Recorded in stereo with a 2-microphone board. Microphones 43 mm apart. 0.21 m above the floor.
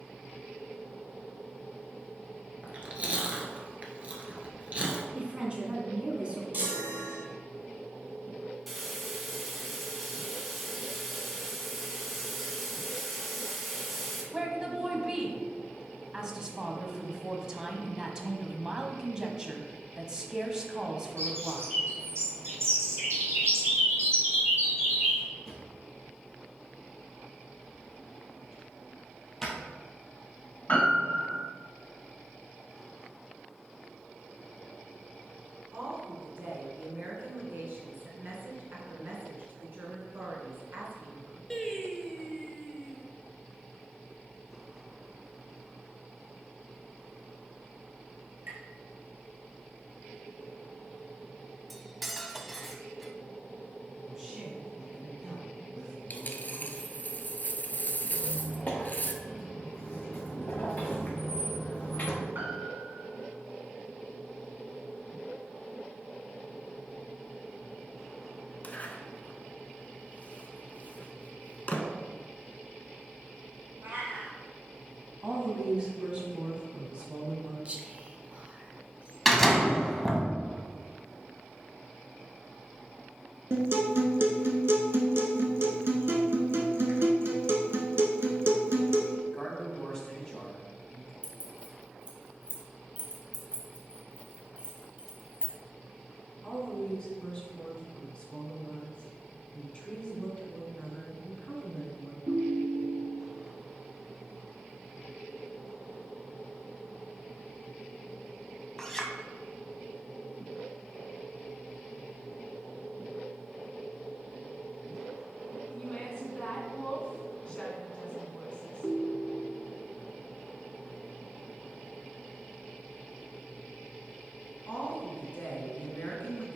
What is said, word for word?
你突然觉得你也为所欲为。Where can the boy be? Asked his father for the fourth time in that tone of mild conjecture that scarce calls for reply. All through the day, the American legation sent message after message to the German authorities asking all the leaves burst forth from the swollen lungs. Garden door stayed ajar. All the leaves burst forth from the swollen lungs, and the trees looked at one another and complimented one another. All through the day, the American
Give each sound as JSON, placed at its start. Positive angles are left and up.
{"t": 2.6, "sound": "chewing", "side_deg": -30, "distance_m": 1.3}
{"t": 5.1, "sound": "a woman speaking", "side_deg": -30, "distance_m": 1.8}
{"t": 6.5, "sound": "a chime", "side_deg": -45, "distance_m": 1.7}
{"t": 8.7, "sound": "frying", "side_deg": 0, "distance_m": 1.9}
{"t": 14.3, "sound": "a woman speaking", "side_deg": -15, "distance_m": 1.1}
{"t": 21.2, "sound": "a bird", "side_deg": -80, "distance_m": 2.0}
{"t": 25.5, "sound": "a drawer", "side_deg": 5, "distance_m": 2.5}
{"t": 30.7, "sound": "a piano", "side_deg": 40, "distance_m": 2.0}
{"t": 35.7, "sound": "a woman speaking", "side_deg": -50, "distance_m": 2.5}
{"t": 41.5, "sound": "singing", "side_deg": 10, "distance_m": 1.1}
{"t": 48.5, "sound": "tapping", "side_deg": -45, "distance_m": 2.5}
{"t": 51.7, "sound": "cutlery clinking", "side_deg": 0, "distance_m": 0.6}
{"t": 54.1, "sound": "a man speaking", "side_deg": 0, "distance_m": 1.9}
{"t": 56.1, "sound": "a dropped coin", "side_deg": 50, "distance_m": 0.6}
{"t": 58.1, "sound": "a squeak", "side_deg": 30, "distance_m": 2.0}
{"t": 62.4, "sound": "a piano", "side_deg": -50, "distance_m": 1.7}
{"t": 68.6, "sound": "a zipper", "side_deg": 40, "distance_m": 0.9}
{"t": 73.8, "sound": "a cat meowing", "side_deg": -70, "distance_m": 3.0}
{"t": 75.2, "sound": "a woman speaking", "side_deg": -25, "distance_m": 1.2}
{"t": 77.7, "sound": "whispering", "side_deg": -30, "distance_m": 1.3}
{"t": 79.2, "sound": "a door slam", "side_deg": 5, "distance_m": 1.3}
{"t": 83.5, "sound": "a guitar", "side_deg": -65, "distance_m": 1.2}
{"t": 89.2, "sound": "a man speaking", "side_deg": 20, "distance_m": 1.8}
{"t": 91.2, "sound": "keys jangling", "side_deg": -25, "distance_m": 1.3}
{"t": 96.4, "sound": "a woman speaking", "side_deg": 25, "distance_m": 2.0}
{"t": 102.3, "sound": "a ringtone", "side_deg": -65, "distance_m": 1.4}
{"t": 108.8, "sound": "a clink", "side_deg": 15, "distance_m": 0.9}
{"t": 115.7, "sound": "a woman speaking", "side_deg": 30, "distance_m": 1.9}
{"t": 118.8, "sound": "a ringtone", "side_deg": 20, "distance_m": 0.5}
{"t": 124.7, "sound": "a woman speaking", "side_deg": 50, "distance_m": 2.5}